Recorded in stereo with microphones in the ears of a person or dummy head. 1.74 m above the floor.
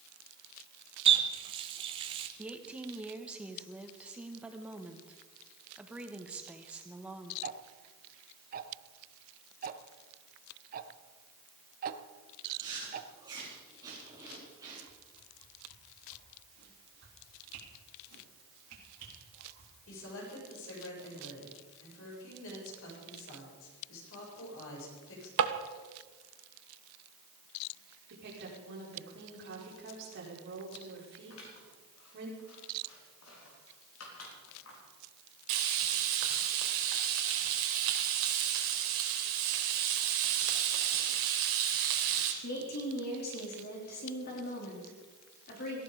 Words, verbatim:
The eighteen years he has lived seem but a moment, a breathing space in the long. He selected the cigarette and lit it, and for a few minutes puffed in silence, his thoughtful eyes fixed. He picked up one of the clean coffee cups that had rolled to her feet. Rin- The eighteen years he has lived seem but a moment, a brief.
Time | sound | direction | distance
1.1 | a running tap | 25° right (ahead or behind) | 1.1 m
2.4 | a woman speaking | 5° right (ahead or behind) | 1.7 m
7.4 | ticking | 45° right (ahead or behind) | 1.0 m
12.4 | chewing | 15° right (ahead or behind) | 4.5 m
14.9 | a whoosh | 85° right | 3.5 m
19.9 | a woman speaking | 75° left (ahead or behind) | 7 m
25.4 | tapping | 70° right (ahead or behind) | 1.4 m
28.1 | a woman speaking | 55° right (ahead or behind) | 5 m
31.3 | scissors | 80° left | 3.5 m
35.5 | frying | 65° right (ahead or behind) | 3 m
42.4 | a woman speaking | 50° left (ahead or behind) | 4.5 m